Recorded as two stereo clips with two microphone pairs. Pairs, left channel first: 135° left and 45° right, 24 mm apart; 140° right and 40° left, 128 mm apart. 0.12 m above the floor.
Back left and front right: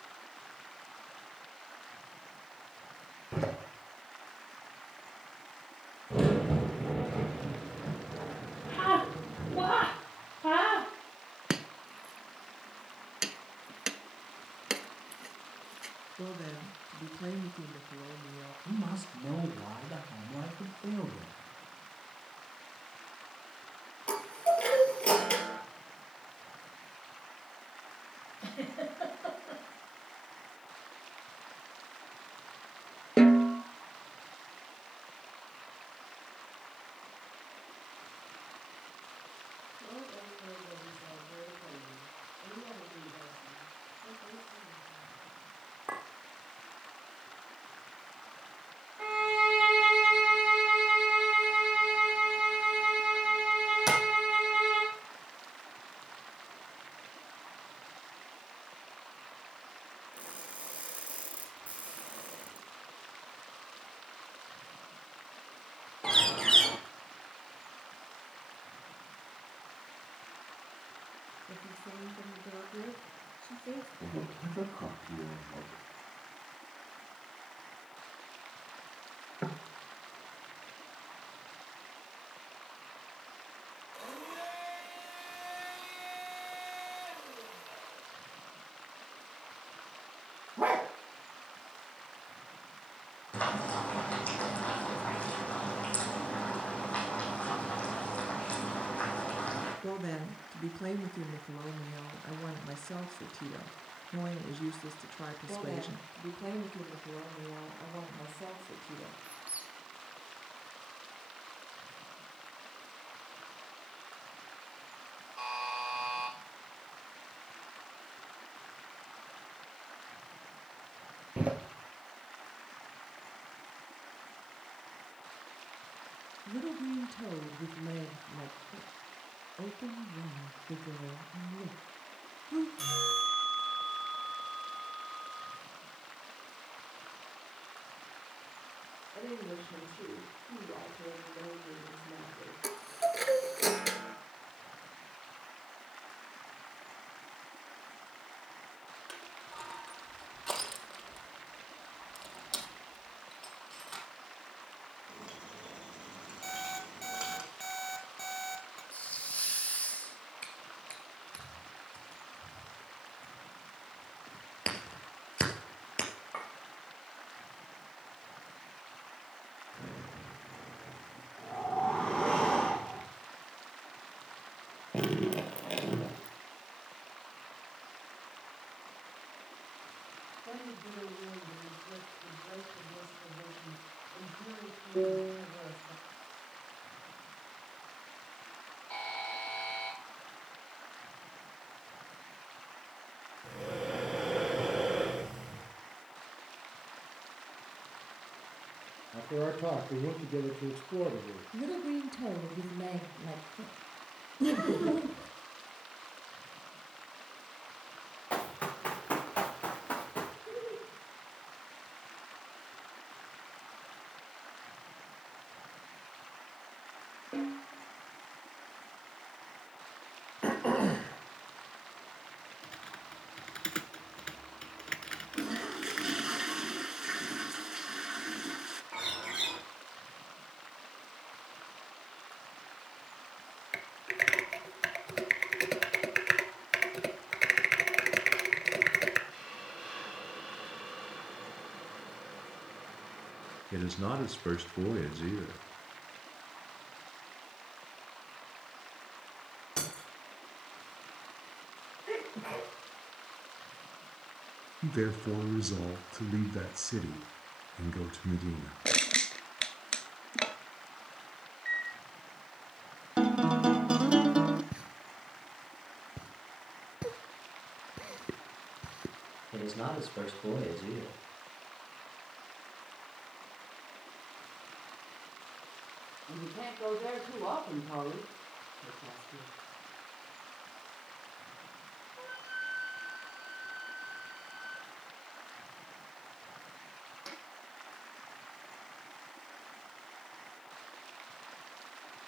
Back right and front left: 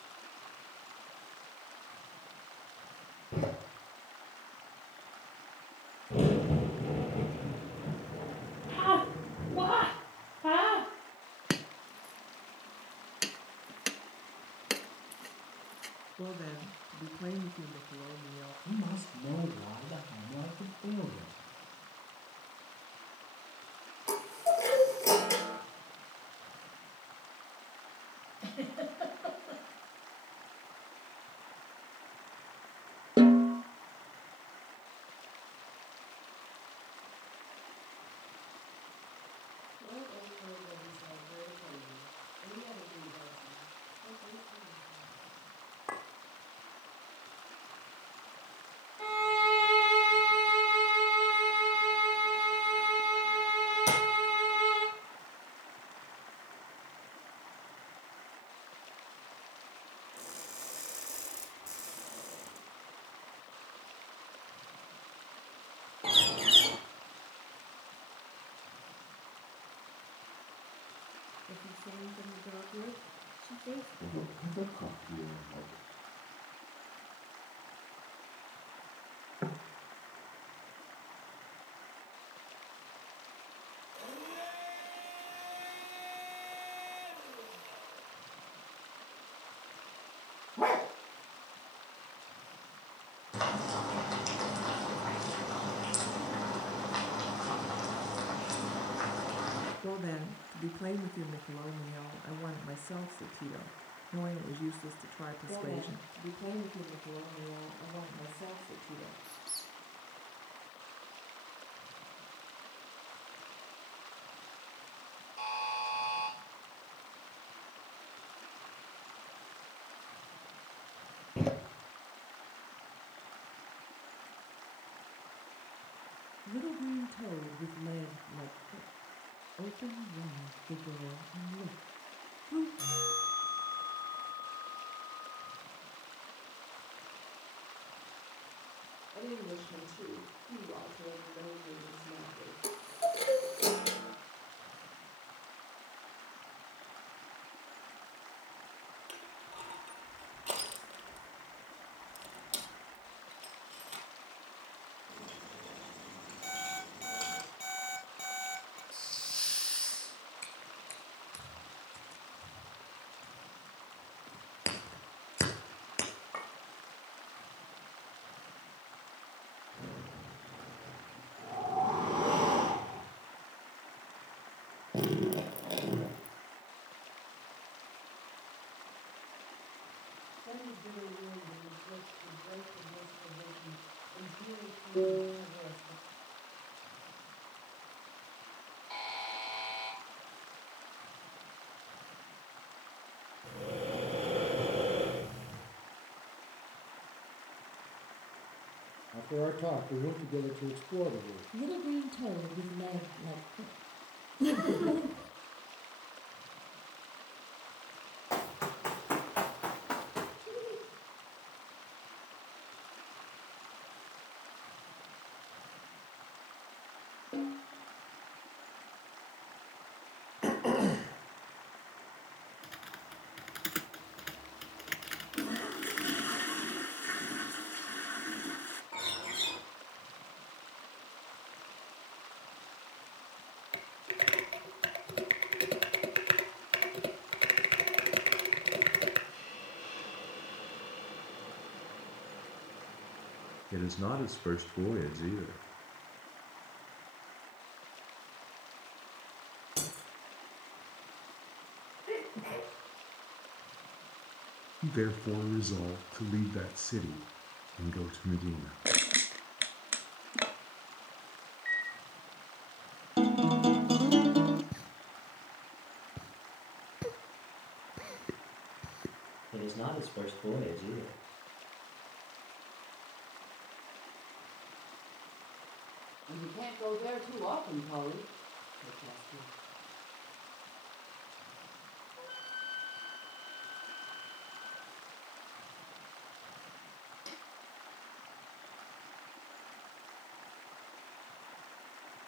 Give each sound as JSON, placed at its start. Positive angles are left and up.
{"t": 3.3, "sound": "a door slam", "azimuth_deg": -140, "distance_m": 6.0}
{"t": 6.1, "sound": "a crack", "azimuth_deg": -155, "distance_m": 3.5}
{"t": 8.7, "sound": "a scream", "azimuth_deg": 140, "distance_m": 2.5}
{"t": 11.5, "sound": "chopping", "azimuth_deg": -35, "distance_m": 0.6}
{"t": 16.2, "sound": "a woman speaking", "azimuth_deg": -65, "distance_m": 1.1}
{"t": 18.6, "sound": "a man speaking", "azimuth_deg": -130, "distance_m": 4.0}
{"t": 24.1, "sound": "a chime", "azimuth_deg": 155, "distance_m": 3.0}
{"t": 28.4, "sound": "a giggle", "azimuth_deg": 140, "distance_m": 7.0}
{"t": 33.2, "sound": "a snare drum", "azimuth_deg": 75, "distance_m": 0.7}
{"t": 39.8, "sound": "a woman speaking", "azimuth_deg": 145, "distance_m": 7.5}
{"t": 45.9, "sound": "a clink", "azimuth_deg": -45, "distance_m": 3.5}
{"t": 49.0, "sound": "a violin", "azimuth_deg": -100, "distance_m": 4.5}
{"t": 53.9, "sound": "tapping", "azimuth_deg": -115, "distance_m": 3.5}
{"t": 60.1, "sound": "crushing", "azimuth_deg": -45, "distance_m": 3.0}
{"t": 66.0, "sound": "a bird", "azimuth_deg": 75, "distance_m": 1.6}
{"t": 71.5, "sound": "a woman speaking", "azimuth_deg": 140, "distance_m": 2.0}
{"t": 74.0, "sound": "a man speaking", "azimuth_deg": -125, "distance_m": 5.5}
{"t": 79.4, "sound": "knocking", "azimuth_deg": 95, "distance_m": 1.3}
{"t": 83.9, "sound": "a blender", "azimuth_deg": 35, "distance_m": 2.5}
{"t": 90.6, "sound": "a dog barking", "azimuth_deg": -60, "distance_m": 3.5}
{"t": 93.3, "sound": "frying", "azimuth_deg": 125, "distance_m": 5.0}
{"t": 99.8, "sound": "a woman speaking", "azimuth_deg": 165, "distance_m": 1.3}
{"t": 105.5, "sound": "a woman speaking", "azimuth_deg": -140, "distance_m": 3.0}
{"t": 109.2, "sound": "a squeak", "azimuth_deg": -50, "distance_m": 1.9}
{"t": 115.4, "sound": "a buzzer", "azimuth_deg": -120, "distance_m": 6.0}
{"t": 121.4, "sound": "a door slam", "azimuth_deg": -55, "distance_m": 2.0}
{"t": 126.5, "sound": "a woman speaking", "azimuth_deg": 175, "distance_m": 1.3}
{"t": 132.8, "sound": "a bell", "azimuth_deg": -150, "distance_m": 1.5}
{"t": 139.1, "sound": "a woman speaking", "azimuth_deg": 130, "distance_m": 6.0}
{"t": 142.6, "sound": "a chime", "azimuth_deg": -135, "distance_m": 1.3}
{"t": 149.1, "sound": "crushing", "azimuth_deg": 60, "distance_m": 2.0}
{"t": 155.1, "sound": "writing", "azimuth_deg": -90, "distance_m": 4.0}
{"t": 156.4, "sound": "an alarm clock", "azimuth_deg": 55, "distance_m": 2.5}
{"t": 158.9, "sound": "a hiss", "azimuth_deg": 135, "distance_m": 1.2}
{"t": 160.4, "sound": "chewing", "azimuth_deg": 155, "distance_m": 2.5}
{"t": 166.3, "sound": "a clink", "azimuth_deg": 145, "distance_m": 7.5}
{"t": 169.7, "sound": "a crack", "azimuth_deg": 120, "distance_m": 5.5}
{"t": 171.4, "sound": "a whoosh", "azimuth_deg": 90, "distance_m": 4.5}
{"t": 174.9, "sound": "dripping", "azimuth_deg": 90, "distance_m": 1.6}
{"t": 180.4, "sound": "a woman speaking", "azimuth_deg": -135, "distance_m": 7.0}
{"t": 184.9, "sound": "a piano", "azimuth_deg": -155, "distance_m": 4.5}
{"t": 188.9, "sound": "a buzzer", "azimuth_deg": 135, "distance_m": 6.5}
{"t": 193.4, "sound": "breathing", "azimuth_deg": 25, "distance_m": 1.7}
{"t": 199.1, "sound": "a man speaking", "azimuth_deg": 180, "distance_m": 2.5}
{"t": 201.5, "sound": "a woman speaking", "azimuth_deg": 40, "distance_m": 2.5}
{"t": 204.4, "sound": "laughter", "azimuth_deg": 120, "distance_m": 1.1}
{"t": 208.3, "sound": "running footsteps", "azimuth_deg": 155, "distance_m": 4.5}
{"t": 210.5, "sound": "laughter", "azimuth_deg": -65, "distance_m": 1.5}
{"t": 217.3, "sound": "a snare drum", "azimuth_deg": 180, "distance_m": 2.5}
{"t": 220.4, "sound": "throat clearing", "azimuth_deg": 125, "distance_m": 2.5}
{"t": 222.6, "sound": "typing on a keyboard", "azimuth_deg": 120, "distance_m": 0.7}
{"t": 225.3, "sound": "a toilet flushing", "azimuth_deg": -80, "distance_m": 0.6}
{"t": 228.9, "sound": "a bird", "azimuth_deg": -95, "distance_m": 4.5}
{"t": 233.7, "sound": "typing on a keyboard", "azimuth_deg": 35, "distance_m": 0.9}
{"t": 239.3, "sound": "a hiss", "azimuth_deg": -150, "distance_m": 6.0}
{"t": 243.7, "sound": "a man speaking", "azimuth_deg": -105, "distance_m": 1.2}
{"t": 249.8, "sound": "breaking glass", "azimuth_deg": 80, "distance_m": 4.5}
{"t": 252.1, "sound": "a sneeze", "azimuth_deg": -150, "distance_m": 4.5}
{"t": 254.8, "sound": "a man speaking", "azimuth_deg": -75, "distance_m": 1.1}
{"t": 258.9, "sound": "crushing", "azimuth_deg": 100, "distance_m": 0.5}
{"t": 261.6, "sound": "a microwave", "azimuth_deg": 140, "distance_m": 1.0}
{"t": 263.2, "sound": "a guitar", "azimuth_deg": 0, "distance_m": 0.9}
{"t": 264.7, "sound": "a pop", "azimuth_deg": -35, "distance_m": 0.5}
{"t": 269.5, "sound": "a man speaking", "azimuth_deg": -160, "distance_m": 4.5}
{"t": 276.3, "sound": "a woman speaking", "azimuth_deg": 170, "distance_m": 5.0}
{"t": 282.2, "sound": "a flute", "azimuth_deg": 165, "distance_m": 5.0}
{"t": 287.3, "sound": "a snare drum", "azimuth_deg": -145, "distance_m": 3.5}